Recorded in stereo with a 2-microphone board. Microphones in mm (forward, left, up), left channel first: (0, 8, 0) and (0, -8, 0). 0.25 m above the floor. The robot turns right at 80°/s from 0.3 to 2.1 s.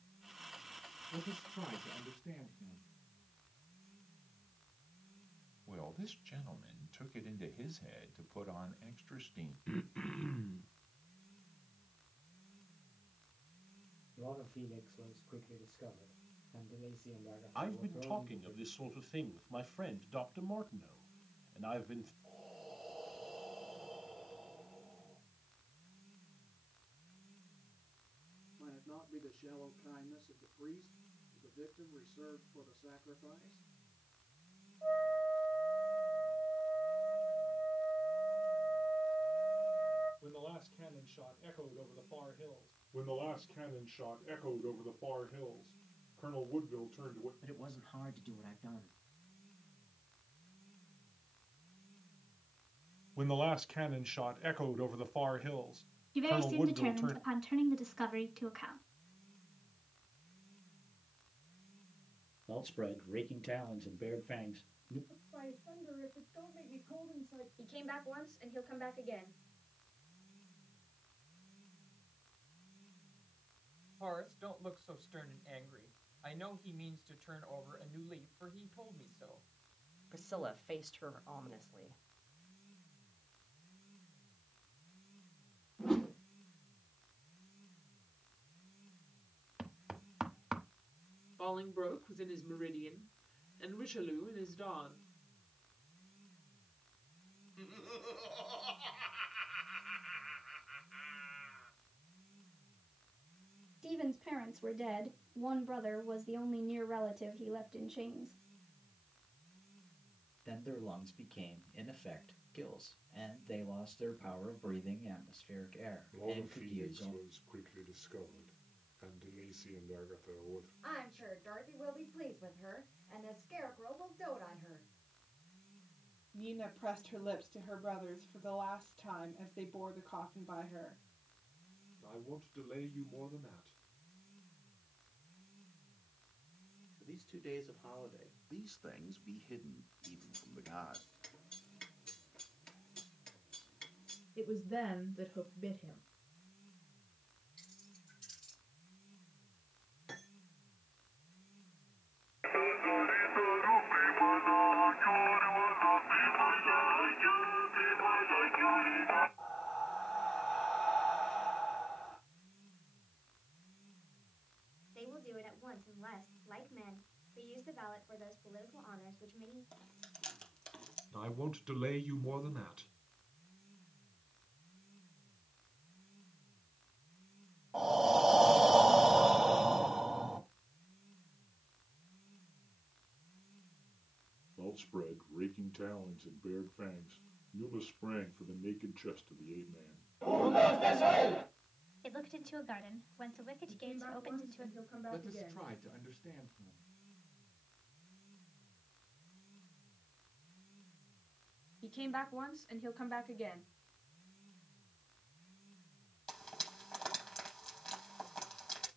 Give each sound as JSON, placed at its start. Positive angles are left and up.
{"t": 1.1, "sound": "a man speaking", "azimuth_deg": -55, "distance_m": 4.5}
{"t": 5.7, "sound": "a man speaking", "side_deg": -10, "distance_m": 1.4}
{"t": 9.7, "sound": "throat clearing", "side_deg": 50, "distance_m": 0.6}
{"t": 14.2, "sound": "a man speaking", "side_deg": 30, "distance_m": 3.5}
{"t": 17.6, "sound": "a man speaking", "side_deg": -5, "distance_m": 1.3}
{"t": 22.2, "sound": "breathing", "side_deg": -15, "distance_m": 3.0}
{"t": 28.6, "sound": "a man speaking", "side_deg": 45, "distance_m": 7.5}
{"t": 34.8, "sound": "a flute", "side_deg": 35, "distance_m": 6.5}
{"t": 40.2, "sound": "a man speaking", "side_deg": 40, "distance_m": 6.5}
{"t": 42.9, "sound": "a man speaking", "side_deg": 15, "distance_m": 5.5}
{"t": 47.4, "sound": "a man speaking", "side_deg": 35, "distance_m": 1.7}
{"t": 53.2, "sound": "a man speaking", "side_deg": -40, "distance_m": 1.3}
{"t": 56.1, "sound": "a woman speaking", "side_deg": -20, "distance_m": 2.5}
{"t": 62.5, "sound": "a man speaking", "side_deg": 55, "distance_m": 5.0}
{"t": 65.1, "sound": "a woman speaking", "side_deg": 50, "distance_m": 4.5}
{"t": 67.6, "sound": "a woman speaking", "side_deg": 40, "distance_m": 5.0}
{"t": 74.0, "sound": "a woman speaking", "side_deg": -30, "distance_m": 1.3}
{"t": 80.1, "sound": "a woman speaking", "side_deg": 5, "distance_m": 0.9}
{"t": 85.8, "sound": "a whoosh", "side_deg": 25, "distance_m": 7.0}
{"t": 89.6, "sound": "knocking", "side_deg": -40, "distance_m": 1.0}
{"t": 91.4, "sound": "a woman speaking", "side_deg": 40, "distance_m": 3.0}
{"t": 97.6, "sound": "laughter", "side_deg": 10, "distance_m": 3.5}
{"t": 103.8, "sound": "a woman speaking", "side_deg": -20, "distance_m": 1.5}
{"t": 110.5, "sound": "a man speaking", "side_deg": 40, "distance_m": 6.0}
{"t": 116.1, "sound": "a man speaking", "side_deg": -15, "distance_m": 3.0}
{"t": 120.8, "sound": "a woman speaking", "side_deg": 0, "distance_m": 4.0}
{"t": 126.3, "sound": "a woman speaking", "side_deg": 50, "distance_m": 7.5}
{"t": 132.0, "sound": "a man speaking", "side_deg": 30, "distance_m": 4.5}
{"t": 137.0, "sound": "a man speaking", "side_deg": 15, "distance_m": 4.5}
{"t": 138.5, "sound": "a man speaking", "side_deg": 20, "distance_m": 1.5}
{"t": 140.0, "sound": "scissors", "side_deg": 45, "distance_m": 3.0}
{"t": 144.4, "sound": "a woman speaking", "side_deg": 5, "distance_m": 3.0}
{"t": 147.6, "sound": "keys jangling", "side_deg": 25, "distance_m": 7.5}
{"t": 150.1, "sound": "cutlery clinking", "side_deg": 15, "distance_m": 4.0}
{"t": 152.4, "sound": "singing", "side_deg": 45, "distance_m": 0.6}
{"t": 159.4, "sound": "breathing", "side_deg": 55, "distance_m": 3.0}
{"t": 164.9, "sound": "a woman speaking", "side_deg": 50, "distance_m": 3.0}
{"t": 169.7, "sound": "chewing", "side_deg": 60, "distance_m": 1.3}
{"t": 171.1, "sound": "a man speaking", "side_deg": -50, "distance_m": 2.0}
{"t": 177.7, "sound": "breathing", "side_deg": -30, "distance_m": 1.8}
{"t": 184.6, "sound": "a man speaking", "side_deg": 45, "distance_m": 7.0}
{"t": 190.2, "sound": "a shout", "side_deg": 45, "distance_m": 6.0}
{"t": 192.0, "sound": "a woman speaking", "side_deg": 40, "distance_m": 1.2}
{"t": 193.7, "sound": "a woman speaking", "side_deg": 55, "distance_m": 3.5}
{"t": 195.1, "sound": "a man speaking", "side_deg": 40, "distance_m": 3.0}
{"t": 201.8, "sound": "a woman speaking", "side_deg": 45, "distance_m": 2.0}
{"t": 206.3, "sound": "frying", "side_deg": 45, "distance_m": 7.5}